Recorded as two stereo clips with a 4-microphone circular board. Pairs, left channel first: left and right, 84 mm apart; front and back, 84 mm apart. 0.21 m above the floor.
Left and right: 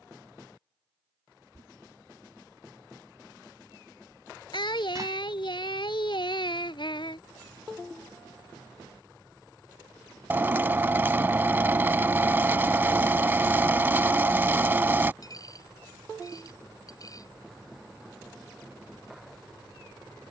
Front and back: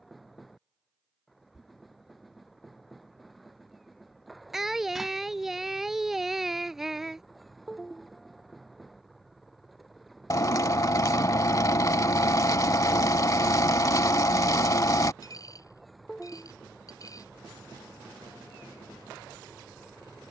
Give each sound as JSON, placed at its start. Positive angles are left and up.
{"t": 1.5, "sound": "knocking", "azimuth_deg": -95}
{"t": 4.5, "sound": "singing", "azimuth_deg": 95}
{"t": 10.3, "sound": "a drill", "azimuth_deg": -30}
{"t": 15.2, "sound": "a dropped coin", "azimuth_deg": 45}